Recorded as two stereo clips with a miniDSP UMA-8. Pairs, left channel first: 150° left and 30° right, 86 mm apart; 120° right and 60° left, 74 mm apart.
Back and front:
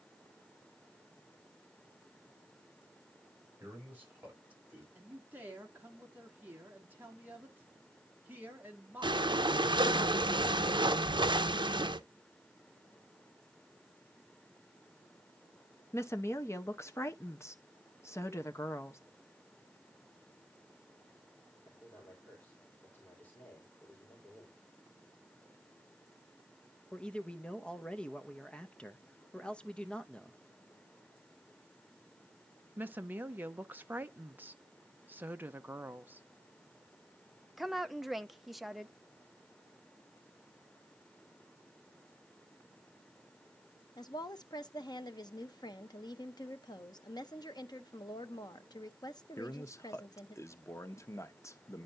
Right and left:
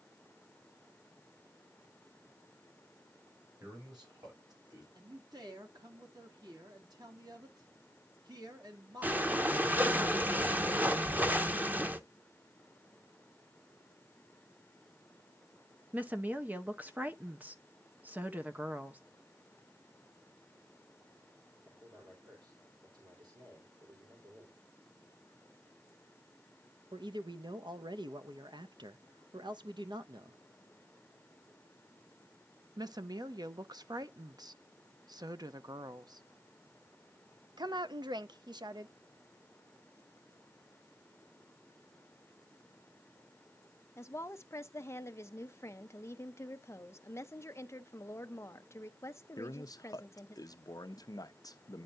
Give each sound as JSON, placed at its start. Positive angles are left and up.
{"t": 3.6, "sound": "a man speaking", "azimuth_deg": 35, "distance_m": 6.5}
{"t": 5.0, "sound": "a man speaking", "azimuth_deg": 35, "distance_m": 2.5}
{"t": 9.0, "sound": "breathing", "azimuth_deg": -5, "distance_m": 0.8}
{"t": 15.9, "sound": "a woman speaking", "azimuth_deg": 115, "distance_m": 0.7}
{"t": 21.6, "sound": "a man speaking", "azimuth_deg": 80, "distance_m": 3.5}
{"t": 26.9, "sound": "a man speaking", "azimuth_deg": 70, "distance_m": 0.8}
{"t": 32.8, "sound": "a woman speaking", "azimuth_deg": 35, "distance_m": 0.7}
{"t": 37.6, "sound": "a woman speaking", "azimuth_deg": 60, "distance_m": 0.6}
{"t": 44.0, "sound": "a woman speaking", "azimuth_deg": -175, "distance_m": 0.7}
{"t": 49.4, "sound": "a man speaking", "azimuth_deg": -155, "distance_m": 0.7}